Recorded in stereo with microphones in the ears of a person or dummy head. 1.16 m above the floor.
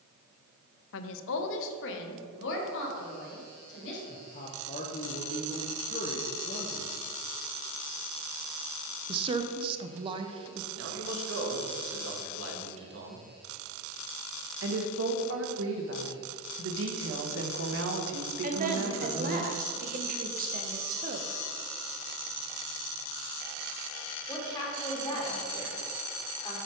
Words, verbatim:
From his oldest friend, Lord Fauntleroy, to Mister Top barking worries and curious gruntings. The surface of life is... Now you must go, said Doctor Flyleaf to Tom. And if both are agreed about it, the details and formalities become... And then, at last, the intrigued Spaniard spoke. What chapter is that, Mister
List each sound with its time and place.
0.9 s a woman speaking: 70° left (ahead or behind), 0.7 m; by 4.0 s 65° left (ahead or behind), 3.5 m
4.1 s a man speaking: 35° left (ahead or behind), 1.1 m
9.1 s a woman speaking: 30° right (ahead or behind), 0.8 m
10.7 s a man speaking: 70° right (ahead or behind), 1.8 m
14.6 s a woman speaking: 65° right (ahead or behind), 1.4 m
18.4 s a woman speaking: 45° right (ahead or behind), 1.1 m
24.3 s a woman speaking: 25° left (ahead or behind), 3 m